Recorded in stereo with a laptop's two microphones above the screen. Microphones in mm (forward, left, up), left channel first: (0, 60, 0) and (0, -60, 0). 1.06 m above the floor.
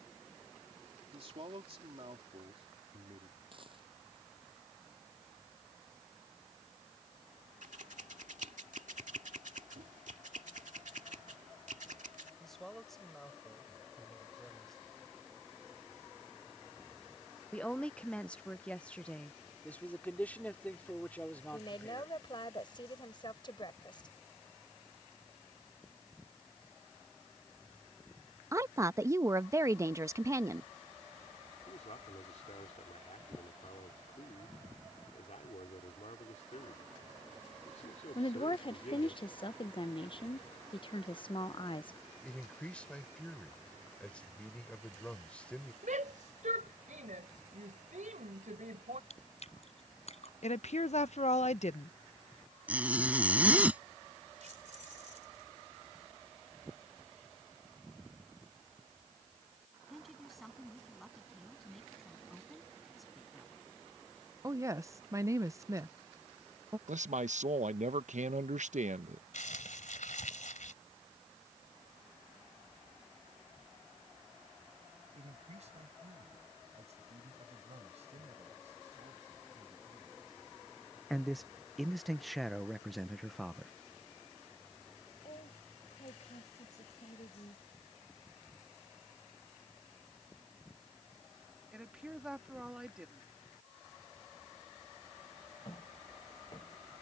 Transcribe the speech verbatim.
He swallowed some mouthfuls and knitted. He swallowed some mouthfuls and knitted grimaced. We only commenced work yesterday. This was a condition of things for which I was not prepared. He made no reply, but seated himself to breakfast. I thought that you were a very dangerous companion. He was not the most astonished at my action on the power of food, as I was at his marvelous theme. When the dwarf had finished his self-examination, he turned his small eyes. It increased my fury as the beating of the drum stimulated. Mister Peanut, you seem to be point. It appears, after all, I didn't. Didn't you do something with your lucky candle to make the trunk open? Speak out. Oh yes, my name is Smith. Bless my soul, I never can understand it. It increased my fury as the beating of the drum stimulated sorcery in the dream. And this indistinct shadow represented her father. Oh, I constipated you. It appears, after all, I didn't.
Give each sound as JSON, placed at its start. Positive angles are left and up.
{"t": 1.1, "sound": "a man speaking", "side_deg": -50}
{"t": 3.5, "sound": "a dropped coin", "side_deg": -40}
{"t": 7.6, "sound": "scissors", "side_deg": -75}
{"t": 12.4, "sound": "a man speaking", "side_deg": 0}
{"t": 17.5, "sound": "a woman speaking", "side_deg": 10}
{"t": 19.6, "sound": "a man speaking", "side_deg": 10}
{"t": 21.5, "sound": "a woman speaking", "side_deg": 35}
{"t": 28.5, "sound": "a woman speaking", "side_deg": -25}
{"t": 31.7, "sound": "a man speaking", "side_deg": 65}
{"t": 38.1, "sound": "a woman speaking", "side_deg": 40}
{"t": 42.2, "sound": "a man speaking", "side_deg": 10}
{"t": 45.8, "sound": "a shout", "side_deg": -90}
{"t": 49.1, "sound": "chewing", "side_deg": 60}
{"t": 50.4, "sound": "a woman speaking", "side_deg": 60}
{"t": 52.7, "sound": "a zipper", "side_deg": -10}
{"t": 54.4, "sound": "keys jangling", "side_deg": -70}
{"t": 59.9, "sound": "a woman speaking", "side_deg": 0}
{"t": 64.4, "sound": "a woman speaking", "side_deg": -25}
{"t": 66.9, "sound": "a man speaking", "side_deg": -70}
{"t": 69.3, "sound": "crumpling", "side_deg": 75}
{"t": 75.1, "sound": "a man speaking", "side_deg": -60}
{"t": 81.1, "sound": "a man speaking", "side_deg": 0}
{"t": 85.2, "sound": "a woman speaking", "side_deg": 60}
{"t": 91.7, "sound": "a woman speaking", "side_deg": -5}
{"t": 95.7, "sound": "footsteps", "side_deg": 40}